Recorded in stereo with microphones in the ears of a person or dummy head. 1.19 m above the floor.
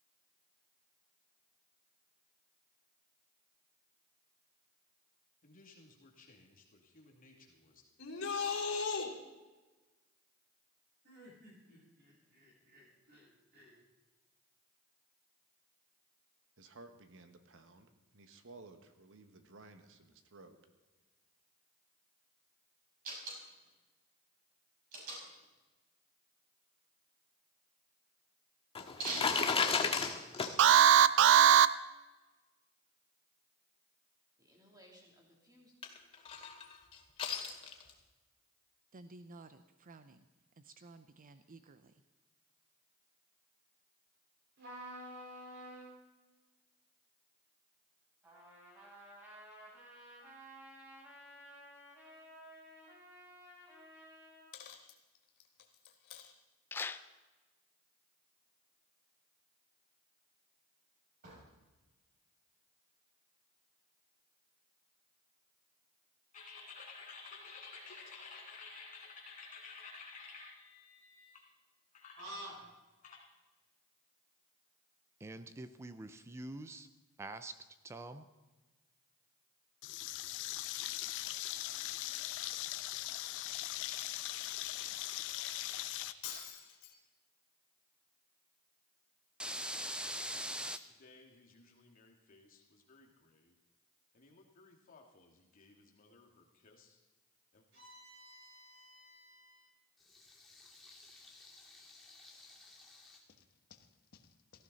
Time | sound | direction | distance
5.4 | a man speaking | 45° left (ahead or behind) | 2.5 m
8.0 | a shout | 70° left (ahead or behind) | 3.5 m
11.0 | laughter | 55° right (ahead or behind) | 9.5 m
16.6 | a man speaking | 70° right (ahead or behind) | 1.7 m
23.1 | a door slam | 50° right (ahead or behind) | 5.5 m
28.8 | a drawer | 30° left (ahead or behind) | 1.1 m
30.6 | an alarm | 70° right (ahead or behind) | 0.5 m
34.4 | a woman speaking | 20° right (ahead or behind) | 3.5 m
35.8 | crushing | 30° left (ahead or behind) | 2.5 m
38.9 | a woman speaking | 45° right (ahead or behind) | 0.7 m
44.6 | a trumpet | 60° right (ahead or behind) | 4.5 m
48.2 | a trumpet | 15° right (ahead or behind) | 6.5 m
54.5 | a dropped coin | 50° left (ahead or behind) | 1.3 m
56.7 | a clap | 10° left (ahead or behind) | 0.7 m
61.2 | a door slam | 55° right (ahead or behind) | 6.5 m
66.3 | typing on a keyboard | 45° left (ahead or behind) | 3 m
72.2 | a scream | 60° right (ahead or behind) | 9 m
75.2 | a man speaking | 20° right (ahead or behind) | 0.6 m
79.8 | a running tap | 70° left (ahead or behind) | 0.7 m
86.2 | breaking glass | 70° left (ahead or behind) | 3.5 m
89.4 | a hiss | 5° right (ahead or behind) | 0.6 m
90.9 | a man speaking | 45° left (ahead or behind) | 2 m
97.7 | a violin | 80° right | 9.5 m
100.0 | a running tap | centre (ahead or behind) | 2.5 m
103.3 | knocking | 55° left (ahead or behind) | 1.3 m